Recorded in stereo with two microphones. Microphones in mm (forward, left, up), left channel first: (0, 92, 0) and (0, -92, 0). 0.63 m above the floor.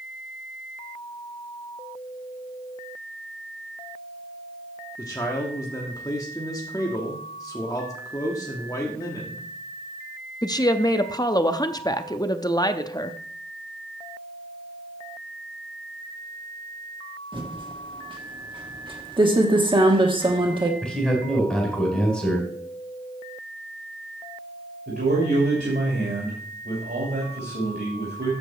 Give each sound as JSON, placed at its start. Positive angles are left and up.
{"t": 5.0, "sound": "a man speaking", "side_deg": 20, "distance_m": 1.3}
{"t": 10.4, "sound": "a woman speaking", "side_deg": 20, "distance_m": 0.5}
{"t": 17.3, "sound": "typing on a keyboard", "side_deg": -30, "distance_m": 1.2}
{"t": 20.8, "sound": "a man speaking", "side_deg": 5, "distance_m": 3.0}
{"t": 24.9, "sound": "a man speaking", "side_deg": -70, "distance_m": 2.5}